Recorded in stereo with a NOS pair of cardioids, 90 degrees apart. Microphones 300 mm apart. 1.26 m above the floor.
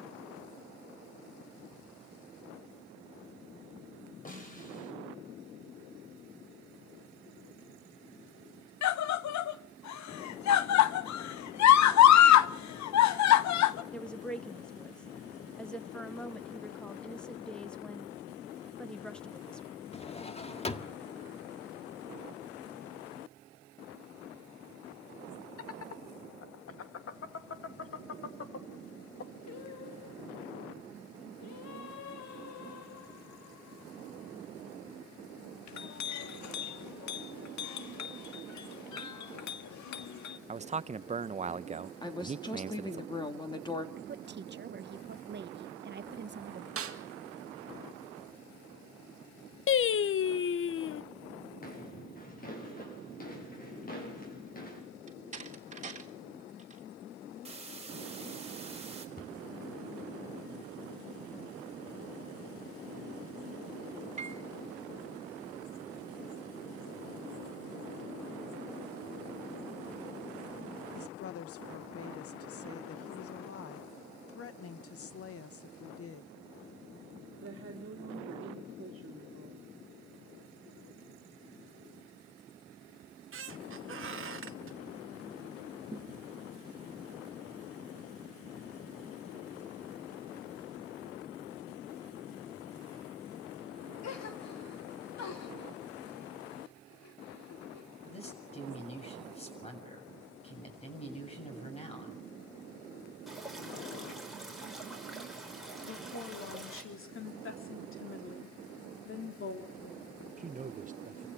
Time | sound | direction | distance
4.2 | a snare drum | 25° left | 7.5 m
8.8 | a scream | 65° left | 0.9 m
13.9 | a woman speaking | 5° left | 2 m
19.9 | a drawer | 20° left | 1.5 m
25.6 | laughter | 50° left | 2.5 m
29.5 | singing | 65° left | 2.5 m
35.7 | a clink | 65° left | 1.8 m
40.5 | a man speaking | 25° right | 0.6 m
42.0 | a woman speaking | 15° left | 3 m
44.0 | a woman speaking | 35° right | 1.0 m
46.8 | a snare drum | 50° right | 2 m
49.7 | singing | 45° left | 0.7 m
51.6 | footsteps | 30° left | 8 m
55.1 | a door slam | 25° right | 3 m
57.5 | a hiss | 20° right | 4 m
59.2 | a cupboard door | 30° left | 4.5 m
64.2 | a piano | 25° right | 2 m
70.9 | a woman speaking | 50° left | 1.3 m
77.4 | a woman speaking | 40° right | 2.5 m
83.0 | a squeak | 45° right | 1.3 m
85.9 | a thud | straight ahead | 6 m
94.0 | a gasp | 60° left | 3 m
98.0 | a man speaking | 20° left | 7.5 m
103.3 | dripping | straight ahead | 6 m
105.8 | a woman speaking | 45° left | 4 m
110.4 | a man speaking | 25° right | 0.7 m